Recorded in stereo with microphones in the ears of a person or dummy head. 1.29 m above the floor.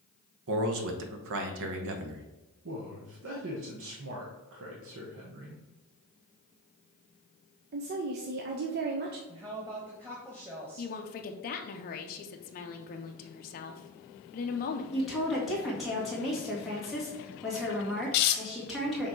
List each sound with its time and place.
0.5 s a man speaking: 65° right (ahead or behind), 1.1 m
2.6 s a man speaking: 65° right (ahead or behind), 1.2 m
7.7 s a woman speaking: 50° right (ahead or behind), 0.7 m
9.3 s a woman speaking: 15° right (ahead or behind), 1.3 m
10.8 s a woman speaking: 45° left (ahead or behind), 0.8 m
14.9 s a woman speaking: 5° right (ahead or behind), 2.0 m
18.1 s tearing paper: 55° left (ahead or behind), 0.7 m